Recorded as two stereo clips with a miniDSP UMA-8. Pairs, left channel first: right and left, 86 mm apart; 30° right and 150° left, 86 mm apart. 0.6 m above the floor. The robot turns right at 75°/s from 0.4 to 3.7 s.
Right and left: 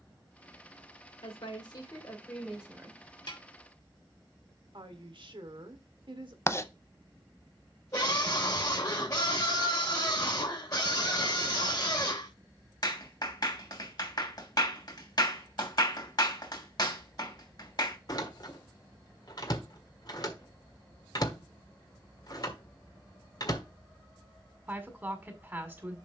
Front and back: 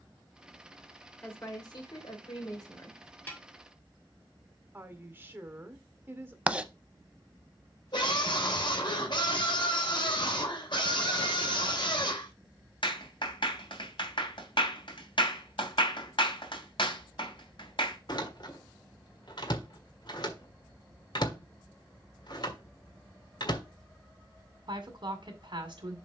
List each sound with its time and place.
1.2 s a woman speaking: 95° right, 2.5 m; by 3.0 s 35° left, 2.5 m
3.3 s a snare drum: 95° right, 2.5 m; by 3.4 s 85° right, 2.5 m
4.7 s a woman speaking: 85° left, 1.4 m
6.5 s writing: 140° right, 0.6 m
7.9 s a scream: 45° right, 2.5 m
12.8 s a clap: 50° right, 3 m
18.1 s a door slam: 55° right, 1.5 m
24.7 s a woman speaking: 155° left, 1.8 m